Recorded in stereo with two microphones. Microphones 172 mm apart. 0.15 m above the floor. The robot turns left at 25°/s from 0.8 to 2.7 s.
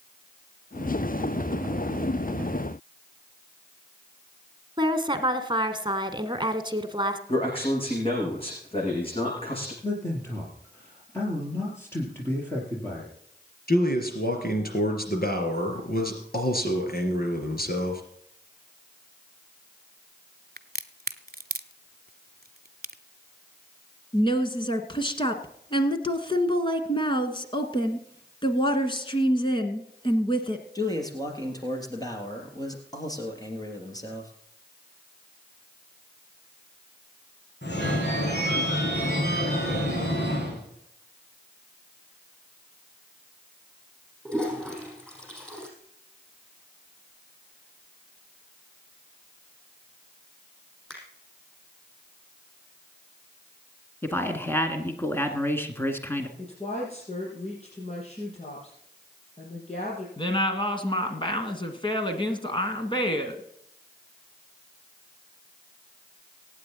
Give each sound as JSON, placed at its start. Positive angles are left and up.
{"t": 4.8, "sound": "a woman speaking", "side_deg": -30, "distance_m": 1.2}
{"t": 7.3, "sound": "a man speaking", "side_deg": 35, "distance_m": 8.5}
{"t": 9.8, "sound": "a man speaking", "side_deg": 15, "distance_m": 4.5}
{"t": 13.7, "sound": "a man speaking", "side_deg": 65, "distance_m": 3.0}
{"t": 20.6, "sound": "a crack", "side_deg": -60, "distance_m": 0.6}
{"t": 24.1, "sound": "a woman speaking", "side_deg": 30, "distance_m": 1.5}
{"t": 30.8, "sound": "a man speaking", "side_deg": 20, "distance_m": 3.0}
{"t": 37.6, "sound": "a phone ringing", "side_deg": 85, "distance_m": 6.0}
{"t": 44.2, "sound": "a toilet flushing", "side_deg": 5, "distance_m": 5.0}
{"t": 50.9, "sound": "a finger snap", "side_deg": 5, "distance_m": 5.0}
{"t": 54.0, "sound": "a man speaking", "side_deg": 15, "distance_m": 1.7}
{"t": 56.4, "sound": "a woman speaking", "side_deg": 40, "distance_m": 5.5}
{"t": 60.2, "sound": "a woman speaking", "side_deg": 30, "distance_m": 1.8}